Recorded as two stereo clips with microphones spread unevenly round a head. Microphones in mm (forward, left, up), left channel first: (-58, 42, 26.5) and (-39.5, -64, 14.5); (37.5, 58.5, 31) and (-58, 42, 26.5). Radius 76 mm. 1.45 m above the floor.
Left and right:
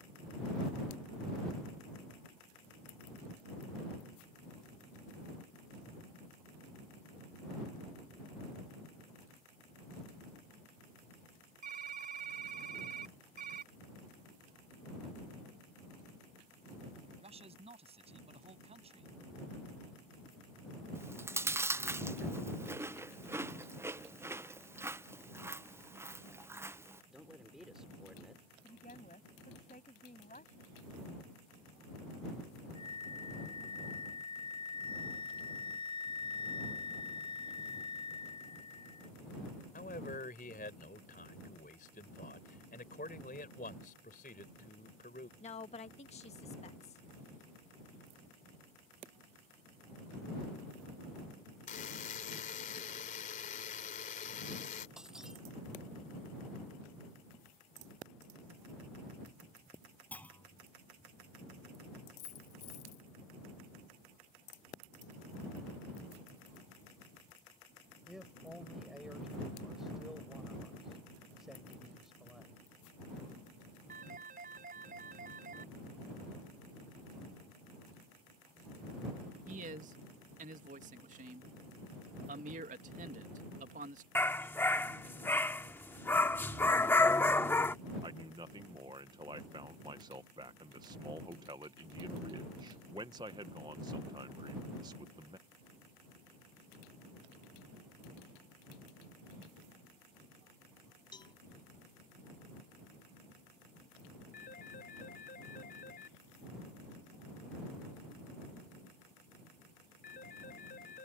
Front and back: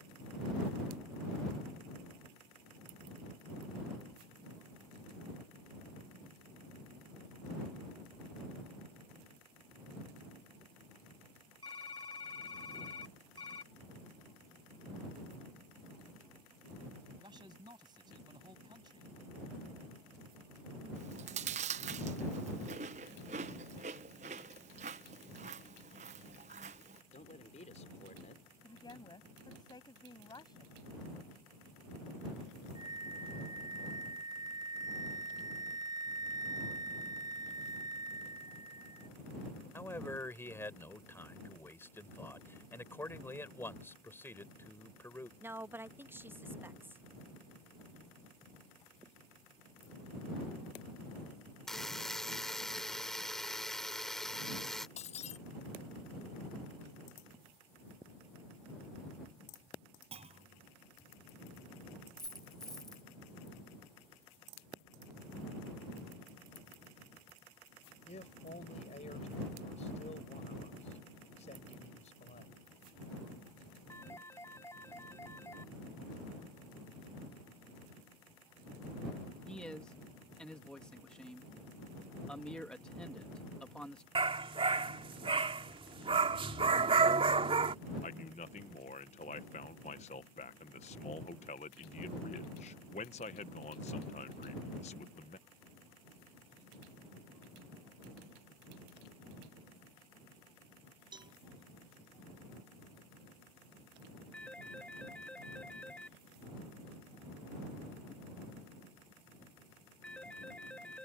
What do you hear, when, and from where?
11.6 s typing on a keyboard: 55° right
17.2 s a man speaking: 110° right
20.9 s chewing: 150° right
27.1 s a man speaking: 10° left
28.6 s a woman speaking: 55° left
32.8 s a flute: 140° left
39.7 s a man speaking: 75° left
45.4 s a woman speaking: 120° left
51.7 s a buzzer: 95° left
55.0 s breaking glass: 5° left
60.1 s a clunk: 175° left
62.2 s a dropped coin: 90° left
68.1 s a man speaking: 10° left
73.9 s a phone ringing: 65° right
79.5 s a man speaking: 75° right
84.2 s a dog barking: 165° left
88.0 s a man speaking: 15° right
101.1 s a cowbell: 150° left
104.3 s a phone ringing: 85° left